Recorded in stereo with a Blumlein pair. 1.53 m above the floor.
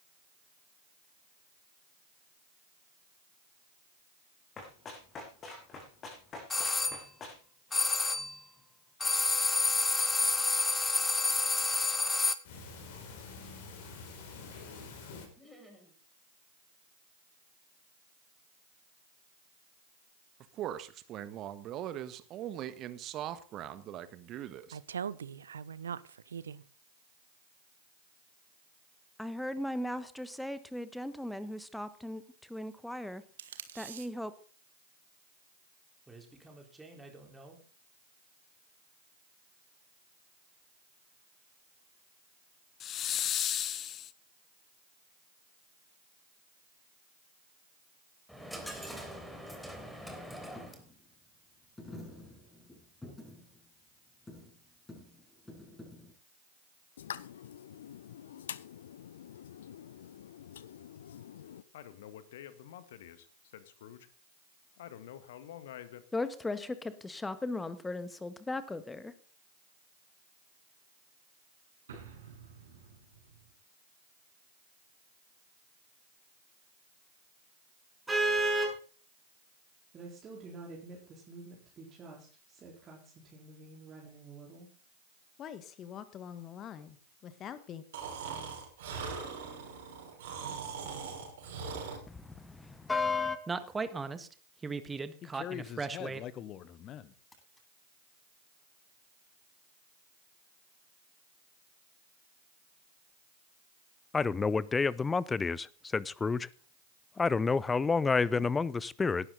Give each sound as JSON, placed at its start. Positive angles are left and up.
{"t": 4.6, "sound": "running footsteps", "azimuth_deg": 25, "distance_m": 5.0}
{"t": 6.5, "sound": "a doorbell", "azimuth_deg": 10, "distance_m": 1.1}
{"t": 12.4, "sound": "ticking", "azimuth_deg": 50, "distance_m": 4.5}
{"t": 15.4, "sound": "laughter", "azimuth_deg": 0, "distance_m": 7.0}
{"t": 20.4, "sound": "a man speaking", "azimuth_deg": -35, "distance_m": 1.5}
{"t": 24.7, "sound": "a woman speaking", "azimuth_deg": -70, "distance_m": 0.8}
{"t": 29.2, "sound": "a woman speaking", "azimuth_deg": 5, "distance_m": 1.3}
{"t": 33.4, "sound": "tape being pulled", "azimuth_deg": -65, "distance_m": 1.8}
{"t": 36.1, "sound": "a man speaking", "azimuth_deg": -5, "distance_m": 4.5}
{"t": 42.8, "sound": "a hiss", "azimuth_deg": 30, "distance_m": 0.8}
{"t": 48.3, "sound": "a dropped coin", "azimuth_deg": 0, "distance_m": 3.5}
{"t": 50.5, "sound": "a dropped coin", "azimuth_deg": 10, "distance_m": 7.0}
{"t": 57.0, "sound": "a pop", "azimuth_deg": 60, "distance_m": 0.7}
{"t": 61.7, "sound": "a man speaking", "azimuth_deg": 55, "distance_m": 1.7}
{"t": 66.1, "sound": "a woman speaking", "azimuth_deg": 10, "distance_m": 1.5}
{"t": 71.9, "sound": "an explosion", "azimuth_deg": -65, "distance_m": 6.0}
{"t": 78.1, "sound": "a car horn", "azimuth_deg": -5, "distance_m": 7.0}
{"t": 79.9, "sound": "a woman speaking", "azimuth_deg": -25, "distance_m": 4.0}
{"t": 85.4, "sound": "a woman speaking", "azimuth_deg": 30, "distance_m": 1.6}
{"t": 87.9, "sound": "snoring", "azimuth_deg": -60, "distance_m": 6.0}
{"t": 92.1, "sound": "a bell", "azimuth_deg": 10, "distance_m": 1.3}
{"t": 93.5, "sound": "a man speaking", "azimuth_deg": -10, "distance_m": 1.5}
{"t": 95.2, "sound": "a man speaking", "azimuth_deg": 30, "distance_m": 1.2}
{"t": 97.3, "sound": "crumpling", "azimuth_deg": 10, "distance_m": 10.0}
{"t": 104.1, "sound": "a man speaking", "azimuth_deg": 15, "distance_m": 0.6}